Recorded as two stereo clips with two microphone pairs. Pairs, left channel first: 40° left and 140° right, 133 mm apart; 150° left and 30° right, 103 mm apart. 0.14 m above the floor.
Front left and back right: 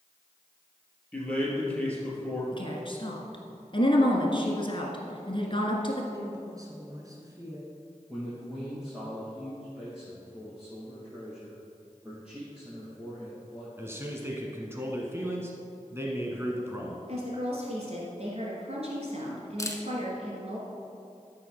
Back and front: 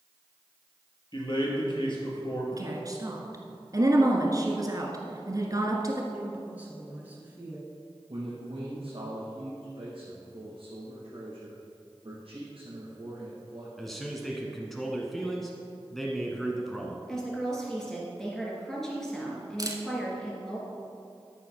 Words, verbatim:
Cat stopped, and in a moment she was out, and had gone up to the When the queen saw the huge basin full of silver treasure, her cheeks and her forehead As flushed. soon as they could control their feelings, they made her the prom. As the girls feasted, they heard a crunching sound and inquired if Lo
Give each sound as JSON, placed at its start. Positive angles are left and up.
{"t": 1.1, "sound": "a man speaking", "azimuth_deg": 120, "distance_m": 3.0}
{"t": 2.5, "sound": "a woman speaking", "azimuth_deg": 10, "distance_m": 1.5}
{"t": 6.1, "sound": "a woman speaking", "azimuth_deg": -95, "distance_m": 2.0}
{"t": 8.1, "sound": "a man speaking", "azimuth_deg": -55, "distance_m": 3.0}
{"t": 13.8, "sound": "a man speaking", "azimuth_deg": -125, "distance_m": 1.0}
{"t": 17.1, "sound": "a woman speaking", "azimuth_deg": -125, "distance_m": 2.0}
{"t": 19.6, "sound": "a camera shutter", "azimuth_deg": -10, "distance_m": 1.1}